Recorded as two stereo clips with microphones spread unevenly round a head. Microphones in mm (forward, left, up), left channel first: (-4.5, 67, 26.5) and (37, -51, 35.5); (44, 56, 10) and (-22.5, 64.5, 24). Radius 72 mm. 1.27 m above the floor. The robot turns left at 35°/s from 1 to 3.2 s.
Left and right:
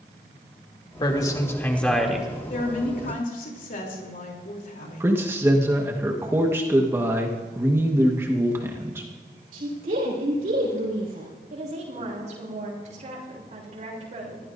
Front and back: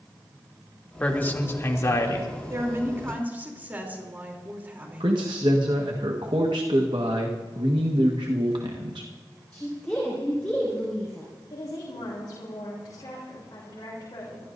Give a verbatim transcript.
Ferguson's anxiety. There are many kinds of success in life worth having. Princess Zenza and her court stood by, wringing their jeweled hands. She did, indeed, Louisa. It is eight miles from Warwick to Stratford by the direct road.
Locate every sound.
1.0 s a man speaking: 60° left, 3 m; by 2.3 s 15° left, 3 m
2.5 s a woman speaking: 135° left, 3.5 m; by 5.2 s 110° left, 3.5 m
5.0 s a man speaking: 140° right, 1.5 m
9.5 s a woman speaking: 85° right, 5 m
11.5 s a woman speaking: 45° right, 3.5 m